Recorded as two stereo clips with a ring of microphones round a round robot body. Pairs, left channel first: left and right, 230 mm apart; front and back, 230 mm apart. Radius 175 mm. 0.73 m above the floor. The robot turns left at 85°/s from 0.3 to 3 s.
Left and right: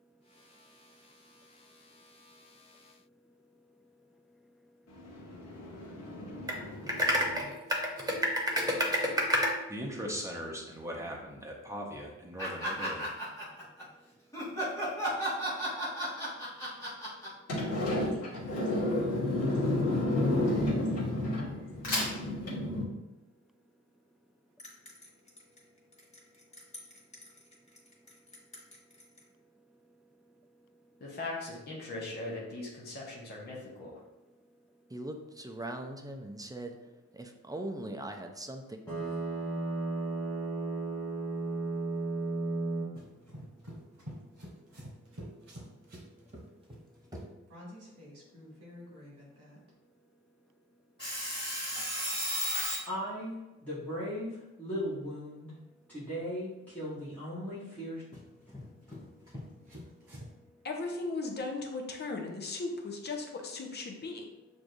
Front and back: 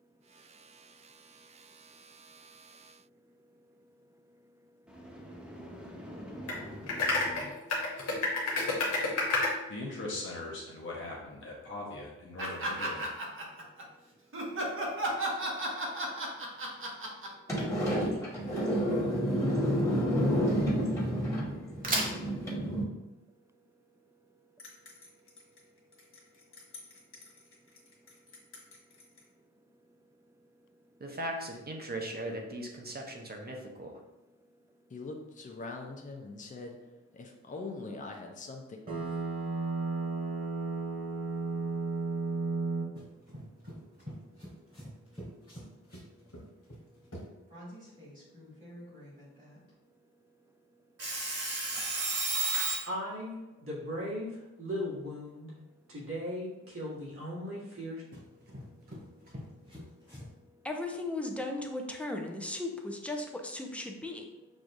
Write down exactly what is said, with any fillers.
The interest centers in what happened at Pavia in northern Italy. The facts of interest show that these conceptions are mythical. He looked around him and said, "If only I had something..." Bronzi's face grew very grave at that. I, the brave little wound, today killed the only fierce... Everything was done to a turn, and the soup was just what soup should be.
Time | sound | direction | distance
4.9 | a sliding door | 95° left | 0.8 m
6.5 | typing on a keyboard | 15° right | 0.7 m
9.7 | a man speaking | 15° right | 0.8 m
12.4 | laughter | 165° left | 1.1 m
17.5 | a sliding door | 80° left | 1.5 m
21.8 | a crack | 130° left | 0.9 m
24.6 | a bell | 30° left | 1.4 m
31.0 | a man speaking | 135° left | 0.8 m
34.9 | a man speaking | 20° right | 0.5 m
38.9 | a piano | 165° left | 0.6 m
43.0 | running footsteps | 135° right | 2 m
47.5 | a woman speaking | 120° right | 1.4 m
51.0 | an alarm clock | 165° left | 1.9 m
52.9 | a woman speaking | 175° left | 1.7 m
58.1 | running footsteps | 150° left | 1.1 m
60.6 | a woman speaking | 85° left | 0.7 m